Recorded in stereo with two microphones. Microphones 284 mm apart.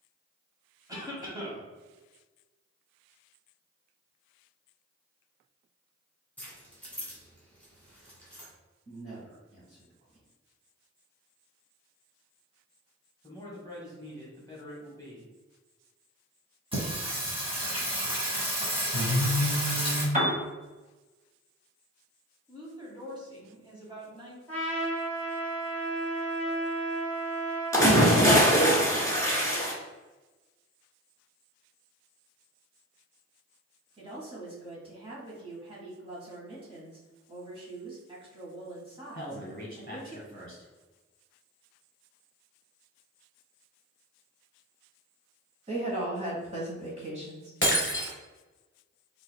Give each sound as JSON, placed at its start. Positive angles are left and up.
{"t": 0.9, "sound": "a cough", "side_deg": -15, "distance_m": 1.2}
{"t": 6.4, "sound": "keys jangling", "side_deg": 5, "distance_m": 1.6}
{"t": 8.8, "sound": "a man speaking", "side_deg": -25, "distance_m": 1.7}
{"t": 13.2, "sound": "a man speaking", "side_deg": 15, "distance_m": 1.1}
{"t": 16.7, "sound": "singing", "side_deg": -20, "distance_m": 1.7}
{"t": 20.1, "sound": "a piano", "side_deg": -25, "distance_m": 0.8}
{"t": 22.5, "sound": "a woman speaking", "side_deg": -15, "distance_m": 1.1}
{"t": 24.5, "sound": "a trumpet", "side_deg": 5, "distance_m": 1.7}
{"t": 27.7, "sound": "a splash", "side_deg": 10, "distance_m": 1.1}
{"t": 34.0, "sound": "a woman speaking", "side_deg": -20, "distance_m": 1.7}
{"t": 39.1, "sound": "a man speaking", "side_deg": 30, "distance_m": 1.2}
{"t": 45.7, "sound": "a woman speaking", "side_deg": -25, "distance_m": 1.5}
{"t": 47.6, "sound": "breaking glass", "side_deg": 40, "distance_m": 0.9}